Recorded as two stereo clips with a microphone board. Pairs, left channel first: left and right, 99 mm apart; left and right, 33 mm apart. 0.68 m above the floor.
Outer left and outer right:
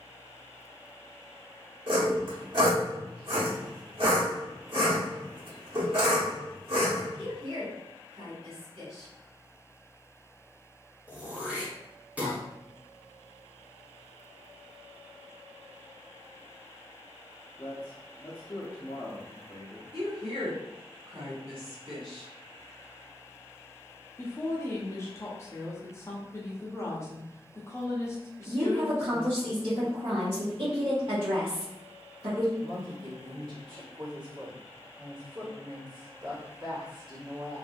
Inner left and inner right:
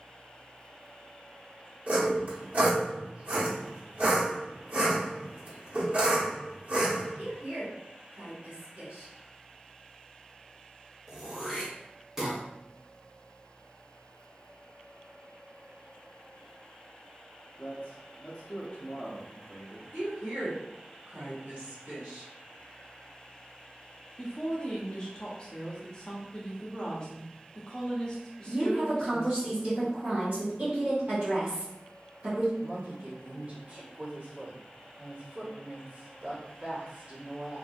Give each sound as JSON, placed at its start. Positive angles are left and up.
{"t": 1.9, "sound": "sawing", "side_deg": -55, "distance_m": 1.2}
{"t": 7.2, "sound": "a woman speaking", "side_deg": -65, "distance_m": 1.8}
{"t": 11.1, "sound": "throat clearing", "side_deg": -15, "distance_m": 1.3}
{"t": 17.6, "sound": "a man speaking", "side_deg": 25, "distance_m": 0.7}
{"t": 19.9, "sound": "a woman speaking", "side_deg": -70, "distance_m": 1.8}
{"t": 24.2, "sound": "a woman speaking", "side_deg": 30, "distance_m": 0.7}
{"t": 28.5, "sound": "a woman speaking", "side_deg": -55, "distance_m": 0.9}
{"t": 32.6, "sound": "a woman speaking", "side_deg": -50, "distance_m": 1.3}